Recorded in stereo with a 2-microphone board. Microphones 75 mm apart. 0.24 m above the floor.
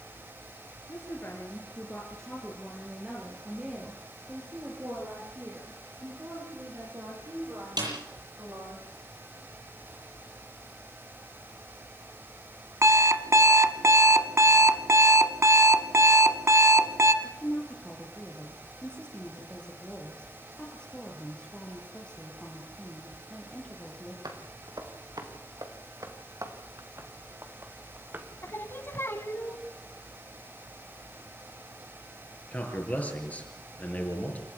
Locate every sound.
0.9 s a woman speaking: 35° left (ahead or behind), 4 m; by 8.8 s 45° right (ahead or behind), 11.5 m
7.8 s a snare drum: 80° right, 8.5 m
12.8 s an alarm clock: 45° right (ahead or behind), 1.3 m
17.2 s a woman speaking: 15° left (ahead or behind), 5.5 m
24.2 s footsteps: 65° right (ahead or behind), 4.5 m; by 28.3 s 25° right (ahead or behind), 3 m
28.4 s singing: 35° left (ahead or behind), 1.3 m
32.5 s a man speaking: 20° left (ahead or behind), 5.5 m